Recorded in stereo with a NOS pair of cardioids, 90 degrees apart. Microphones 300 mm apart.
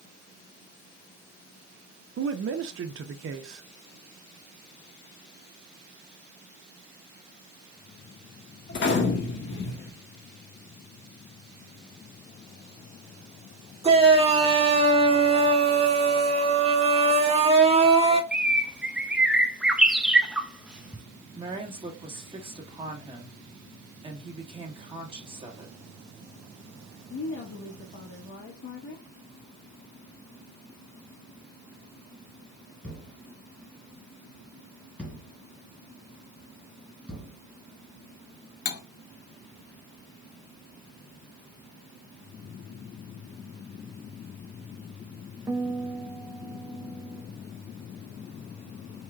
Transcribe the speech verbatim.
Who administered to the case? Marion's look was fixed upon him, and he became conscious of it. You know who is the father, right, Margaret?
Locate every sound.
2.2 s a woman speaking: 45° right, 0.8 m
8.7 s a gunshot: 40° left, 1.0 m
13.8 s a shout: 20° right, 1.3 m
18.3 s a bird: 5° right, 0.5 m
21.4 s a woman speaking: 15° right, 1.5 m
27.1 s a woman speaking: 55° left, 1.3 m
32.8 s a thud: 5° left, 2.5 m
38.6 s cutlery clinking: 50° left, 0.9 m
45.5 s a guitar: 10° right, 0.7 m